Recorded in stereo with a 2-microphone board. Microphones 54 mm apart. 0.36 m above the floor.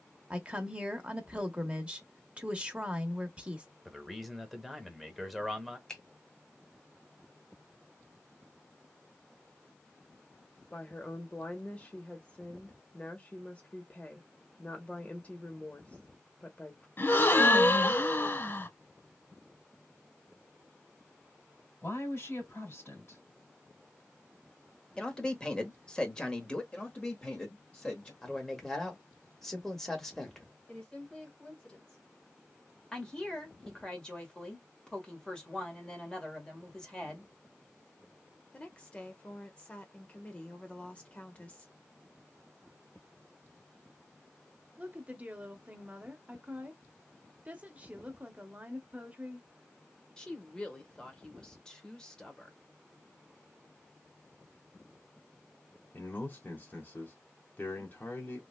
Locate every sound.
0.3 s a woman speaking: 25° right (ahead or behind), 0.8 m
3.9 s a man speaking: centre (ahead or behind), 0.9 m
5.9 s a finger snap: 15° left (ahead or behind), 1.7 m
10.7 s a woman speaking: 25° left (ahead or behind), 0.9 m
17.0 s a gasp: 45° left (ahead or behind), 0.6 m
21.8 s a woman speaking: 50° left (ahead or behind), 2.5 m
25.0 s a man speaking: 15° left (ahead or behind), 1.0 m
26.7 s a man speaking: 25° left (ahead or behind), 1.2 m
28.2 s a man speaking: 5° left (ahead or behind), 1.4 m
30.6 s a woman speaking: 15° left (ahead or behind), 1.5 m
32.9 s a woman speaking: 15° left (ahead or behind), 1.3 m
38.5 s a woman speaking: 25° left (ahead or behind), 0.9 m
44.8 s a woman speaking: 25° right (ahead or behind), 0.9 m
50.2 s a woman speaking: 15° left (ahead or behind), 1.1 m
55.9 s a man speaking: 35° left (ahead or behind), 1.3 m